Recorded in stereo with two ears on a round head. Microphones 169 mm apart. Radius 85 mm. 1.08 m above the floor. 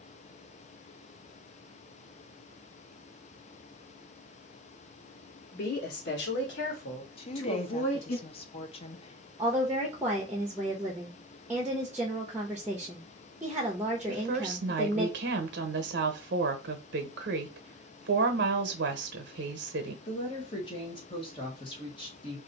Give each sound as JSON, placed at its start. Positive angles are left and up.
{"t": 5.5, "sound": "a woman speaking", "side_deg": 45, "distance_m": 1.2}
{"t": 7.2, "sound": "a woman speaking", "side_deg": 30, "distance_m": 0.6}
{"t": 9.4, "sound": "a woman speaking", "side_deg": -10, "distance_m": 1.0}
{"t": 14.1, "sound": "a woman speaking", "side_deg": -70, "distance_m": 0.9}
{"t": 20.1, "sound": "a woman speaking", "side_deg": 25, "distance_m": 1.3}